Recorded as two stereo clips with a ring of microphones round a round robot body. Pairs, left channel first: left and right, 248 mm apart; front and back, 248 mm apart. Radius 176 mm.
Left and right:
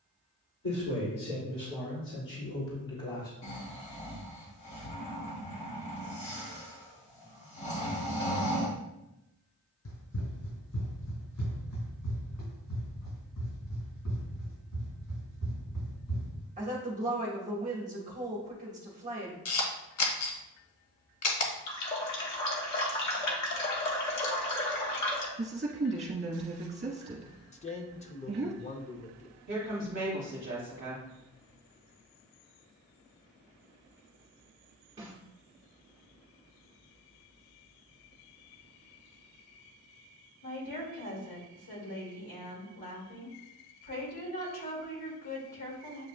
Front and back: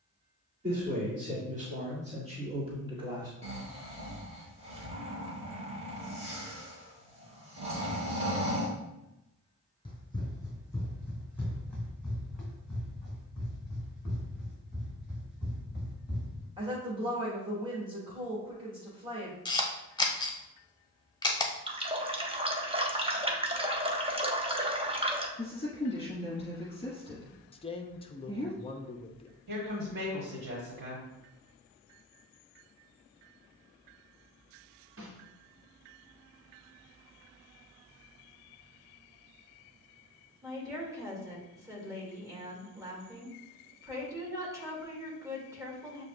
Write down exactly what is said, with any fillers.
"This way," said Miss Lawrence, and she opened a glass door. As at the blowing of the winds a coal quickens to flame, this is a condition then to have existed. Stand to look Here? wonderingly. "Here comes Mabel," said Jessica. "My dear cousin," said Lady Anne, laughing, "pray do not trouble your good, careful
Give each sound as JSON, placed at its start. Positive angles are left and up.
{"t": 0.6, "sound": "a man speaking", "azimuth_deg": 125, "distance_m": 2.0}
{"t": 3.4, "sound": "snoring", "azimuth_deg": 115, "distance_m": 1.5}
{"t": 9.8, "sound": "running footsteps", "azimuth_deg": 70, "distance_m": 1.8}
{"t": 16.6, "sound": "a woman speaking", "azimuth_deg": -125, "distance_m": 1.1}
{"t": 19.4, "sound": "a camera shutter", "azimuth_deg": 75, "distance_m": 1.0}
{"t": 21.7, "sound": "a running tap", "azimuth_deg": 110, "distance_m": 0.9}
{"t": 25.4, "sound": "a woman speaking", "azimuth_deg": -60, "distance_m": 1.3}
{"t": 27.5, "sound": "a man speaking", "azimuth_deg": 50, "distance_m": 0.6}
{"t": 29.5, "sound": "a woman speaking", "azimuth_deg": -135, "distance_m": 1.0}
{"t": 35.0, "sound": "a snare drum", "azimuth_deg": -155, "distance_m": 1.6}
{"t": 40.4, "sound": "a woman speaking", "azimuth_deg": 105, "distance_m": 2.5}